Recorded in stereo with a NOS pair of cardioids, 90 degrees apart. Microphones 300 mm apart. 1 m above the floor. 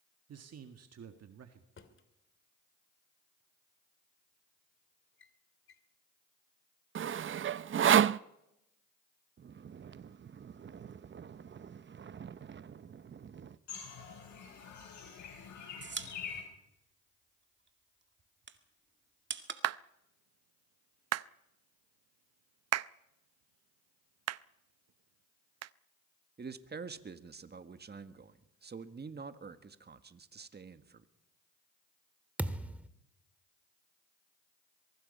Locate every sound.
0.3 s a man speaking: 55° right, 1.8 m
1.8 s a drawer: 40° left, 2.5 m
7.0 s sawing: 40° right, 0.6 m
9.4 s snoring: 40° right, 0.8 m
13.7 s a bird: 70° left, 8 m
15.8 s a pop: 40° right, 2 m
19.6 s a clap: 60° right, 0.6 m
26.4 s a man speaking: 35° right, 1.7 m
32.4 s a thud: 5° right, 1.3 m